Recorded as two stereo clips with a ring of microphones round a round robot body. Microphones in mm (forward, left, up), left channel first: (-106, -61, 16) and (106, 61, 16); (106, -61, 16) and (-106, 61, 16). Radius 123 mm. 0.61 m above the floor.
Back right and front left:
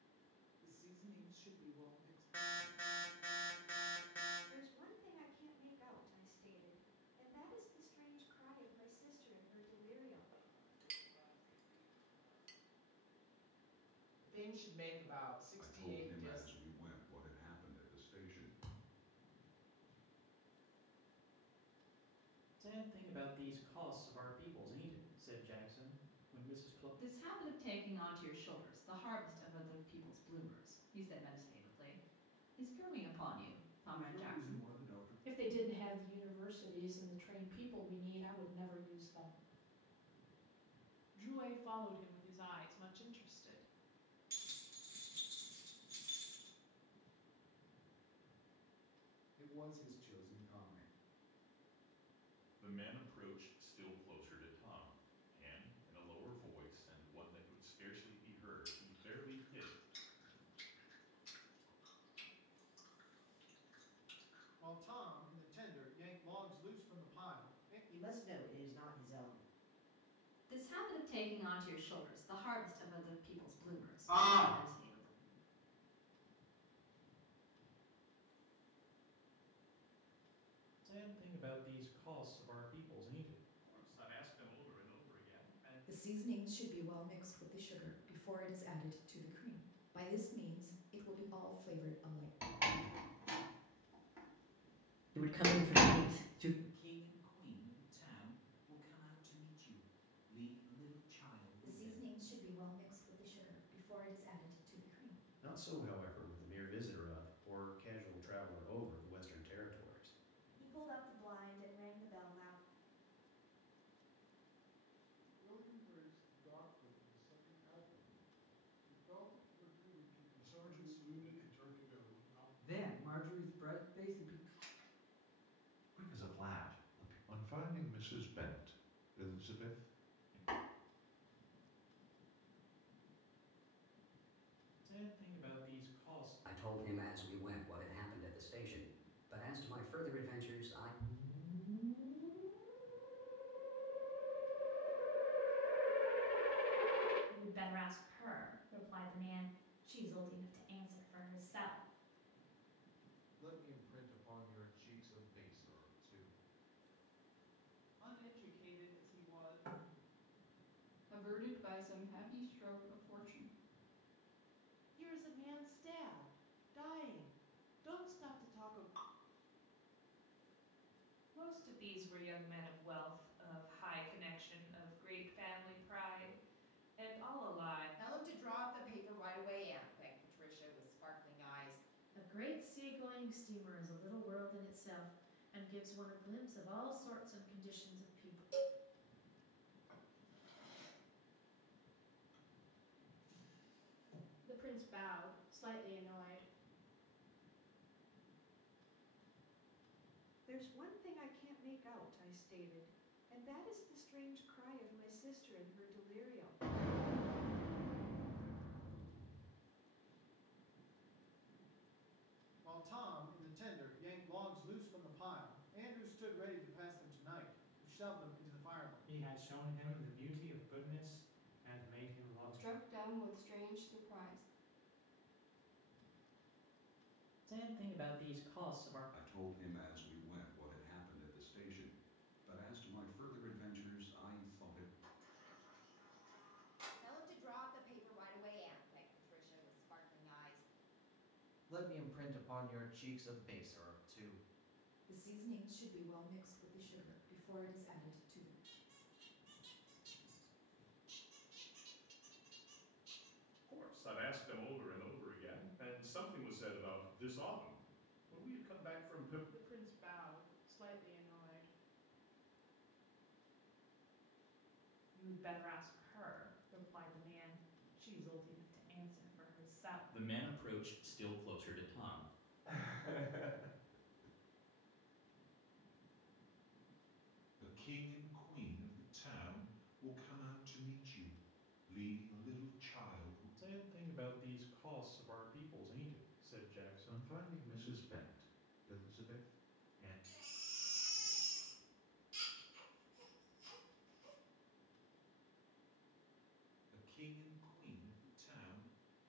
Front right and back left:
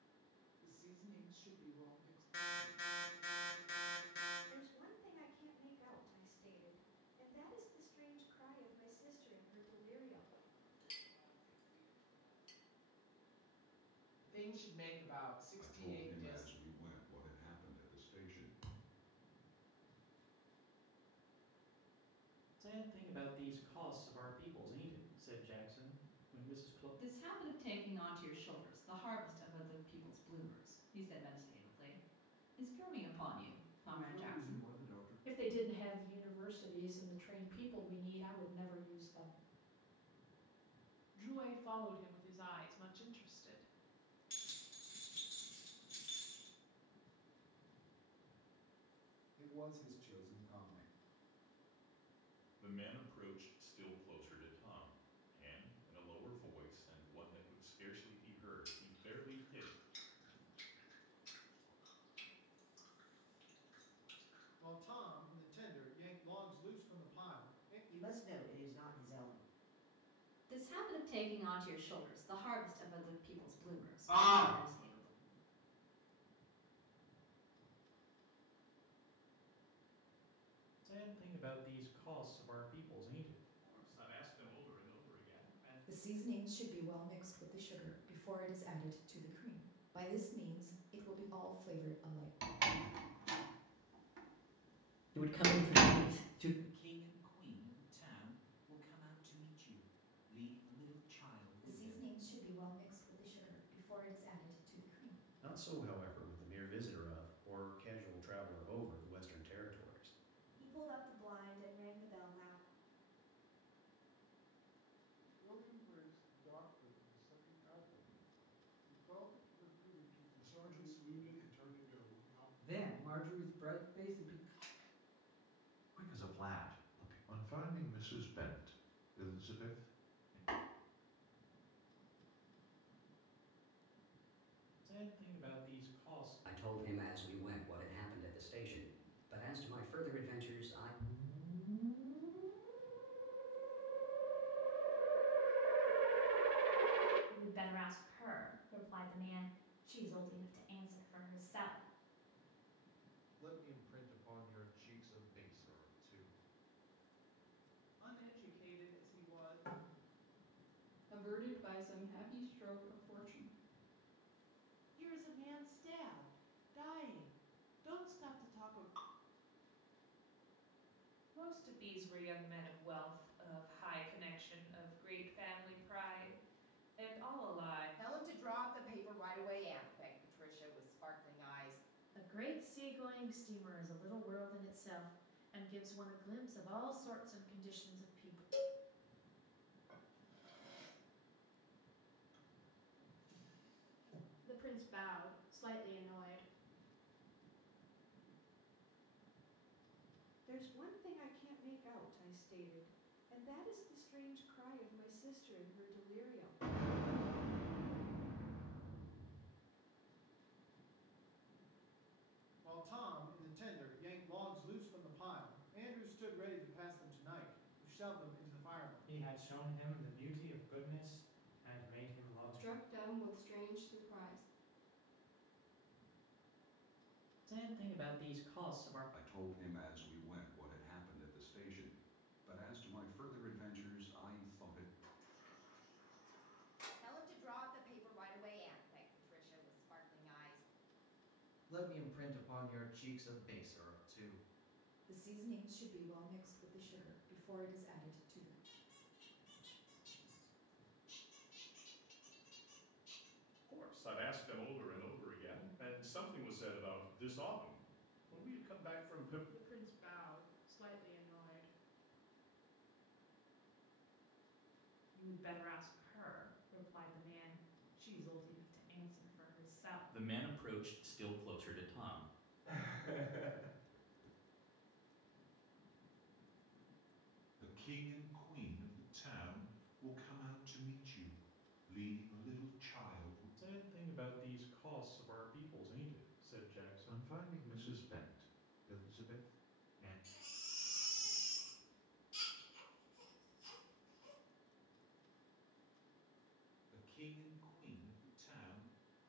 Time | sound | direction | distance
0.6 | a woman speaking | 100° left | 0.6 m
2.3 | an alarm | 70° right | 0.6 m
4.5 | a woman speaking | 65° right | 1.8 m
10.3 | a clink | 40° left | 0.5 m
14.2 | a woman speaking | 10° right | 0.9 m
15.6 | a man speaking | 45° right | 0.6 m
18.6 | a thud | 110° left | 0.6 m
22.6 | a man speaking | 90° left | 0.7 m
27.0 | a woman speaking | 85° right | 1.1 m
33.9 | a man speaking | 95° right | 1.1 m
35.2 | a woman speaking | 5° left | 1.2 m
41.1 | a woman speaking | 95° right | 0.7 m
44.3 | keys jangling | 45° right | 0.9 m
49.4 | a man speaking | 160° right | 0.9 m
52.6 | a man speaking | 45° right | 0.9 m
58.6 | chewing | 85° right | 1.2 m
64.6 | a man speaking | 45° right | 1.7 m
67.9 | a woman speaking | 80° right | 1.0 m
70.5 | a woman speaking | 145° right | 1.3 m
74.1 | a scream | 80° right | 1.1 m
80.8 | a man speaking | 25° right | 0.7 m
83.6 | a man speaking | 140° right | 1.4 m
85.9 | a woman speaking | 150° right | 0.7 m
92.4 | a door slam | 110° left | 0.6 m
95.2 | a man speaking | 10° right | 0.5 m
96.6 | a man speaking | 80° right | 1.0 m
101.6 | a woman speaking | 45° right | 1.5 m
105.4 | a man speaking | 175° right | 0.6 m
110.6 | a woman speaking | 140° left | 1.1 m
115.2 | a man speaking | 25° right | 0.7 m
120.4 | a man speaking | 130° left | 0.8 m
122.6 | a man speaking | 145° right | 1.0 m
124.5 | a splash | 25° left | 1.0 m
126.0 | a man speaking | 25° right | 1.1 m
127.3 | a man speaking | 25° left | 0.6 m
130.5 | tapping | 30° right | 1.7 m
134.8 | a man speaking | 125° right | 1.5 m
136.4 | a man speaking | 100° left | 0.8 m
141.0 | a whoosh | 155° left | 0.5 m
147.3 | a woman speaking | 10° left | 1.2 m
153.4 | a man speaking | 85° left | 0.8 m
158.0 | a woman speaking | 35° right | 1.1 m
159.7 | knocking | 5° left | 0.6 m
161.1 | a woman speaking | 140° right | 1.6 m
165.0 | a woman speaking | 120° left | 0.6 m
168.9 | dripping | 120° right | 1.5 m
171.3 | a woman speaking | 90° left | 0.8 m
178.0 | a woman speaking | 105° right | 0.8 m
182.2 | a woman speaking | 120° right | 0.9 m
188.5 | a cowbell | 50° right | 1.7 m
189.9 | a drawer | 135° right | 0.7 m
194.4 | a woman speaking | 55° right | 1.6 m
200.5 | a woman speaking | 60° right | 1.4 m
206.6 | an explosion | 70° right | 0.8 m
212.6 | a man speaking | 85° left | 0.6 m
219.1 | a man speaking | 30° right | 1.5 m
222.5 | a woman speaking | straight ahead | 1.7 m
227.5 | a man speaking | 105° left | 0.6 m
229.1 | a man speaking | 115° right | 0.7 m
235.0 | a sliding door | 20° right | 1.0 m
237.0 | a woman speaking | 110° right | 0.6 m
241.7 | a man speaking | 60° right | 0.8 m
245.1 | a woman speaking | 150° right | 1.2 m
248.6 | a squeak | 25° left | 0.6 m
253.7 | a man speaking | 40° right | 1.2 m
259.5 | a woman speaking | 45° right | 0.7 m
265.1 | a woman speaking | 50° right | 0.7 m
270.1 | a man speaking | 125° right | 0.6 m
272.6 | laughter | 65° right | 1.5 m
277.6 | a man speaking | 130° right | 1.5 m
283.6 | a man speaking | 30° right | 0.7 m
287.1 | a man speaking | 75° right | 1.3 m
290.2 | a baby crying | 15° right | 1.4 m
296.9 | a man speaking | 55° left | 0.8 m